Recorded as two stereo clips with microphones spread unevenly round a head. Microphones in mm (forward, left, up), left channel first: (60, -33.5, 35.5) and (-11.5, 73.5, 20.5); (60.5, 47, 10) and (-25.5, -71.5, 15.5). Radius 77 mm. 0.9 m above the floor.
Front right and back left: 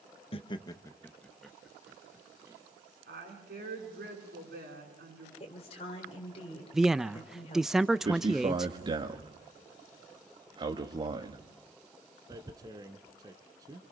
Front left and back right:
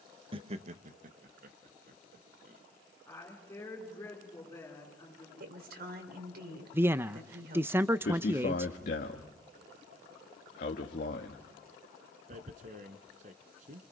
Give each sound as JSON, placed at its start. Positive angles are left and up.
{"t": 0.3, "sound": "laughter", "azimuth_deg": -85, "distance_m": 1.1}
{"t": 3.1, "sound": "a woman speaking", "azimuth_deg": 130, "distance_m": 9.0}
{"t": 5.4, "sound": "a woman speaking", "azimuth_deg": -105, "distance_m": 4.0}
{"t": 6.7, "sound": "a man speaking", "azimuth_deg": -175, "distance_m": 0.5}
{"t": 8.1, "sound": "a man speaking", "azimuth_deg": 80, "distance_m": 1.6}
{"t": 12.3, "sound": "tearing paper", "azimuth_deg": -165, "distance_m": 1.7}